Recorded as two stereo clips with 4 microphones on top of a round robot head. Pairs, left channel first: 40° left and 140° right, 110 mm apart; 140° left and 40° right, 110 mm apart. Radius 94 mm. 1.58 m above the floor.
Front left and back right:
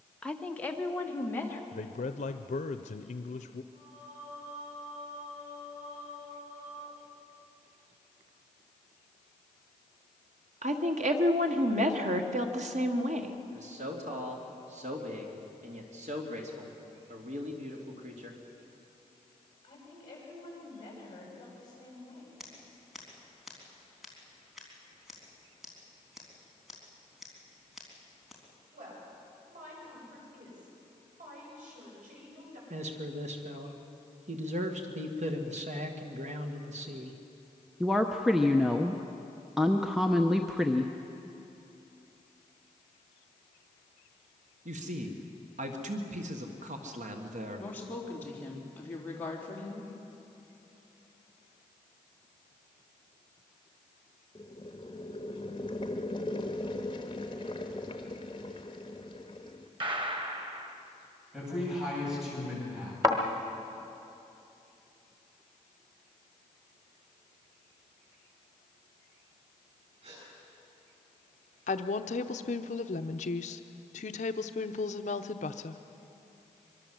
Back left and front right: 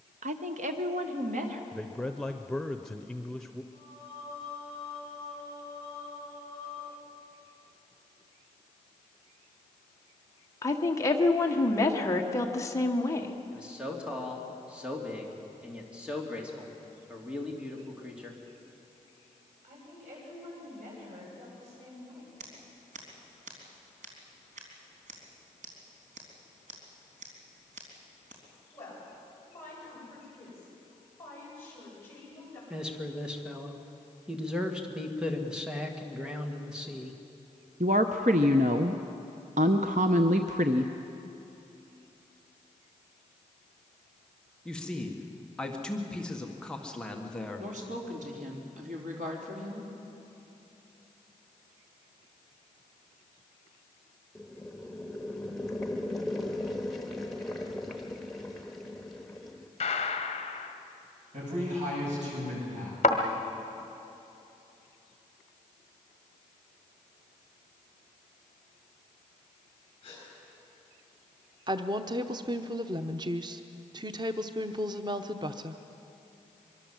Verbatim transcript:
I think everyone who met her. They bred like birds in English. Wo- I think everyone who met her felt the same way. So tall, so big, and yet so graceful. A really beautiful creature. I think everyone who met her felt the same way. Well, my comfort is are you sure Jingle got As for this fellow, he deserves to be put in a sack and drowned in the sea. You are pretty, you know. Uncommonly pretty. You see, I've two pieces of copse land there. nor spoken to him of your regard for him? Every highest human act. Add one tablespoonful of lemon juice, two tablespoonfuls of melted butter.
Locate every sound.
0.2 s a woman speaking: 45° right, 1.1 m; by 1.6 s 35° right, 2.5 m
1.7 s a man speaking: 55° left, 0.6 m
3.7 s singing: 75° right, 9.5 m
10.6 s a woman speaking: 155° right, 1.8 m
13.5 s a man speaking: 120° right, 3 m
19.6 s a woman speaking: 20° right, 9 m
22.4 s scissors: 55° right, 3.5 m
28.7 s a woman speaking: 145° right, 9.5 m
32.7 s a man speaking: 120° right, 2 m
37.8 s a woman speaking: 55° right, 0.7 m
44.6 s a man speaking: 135° right, 1.6 m
47.6 s a woman speaking: 35° right, 3.5 m
54.4 s boiling: 55° left, 1.0 m
59.8 s a gunshot: 175° left, 1.7 m
61.3 s a man speaking: 55° right, 9 m
63.0 s a thud: 160° left, 1.5 m
70.0 s a gasp: 175° right, 9.5 m
71.7 s a woman speaking: 15° left, 0.8 m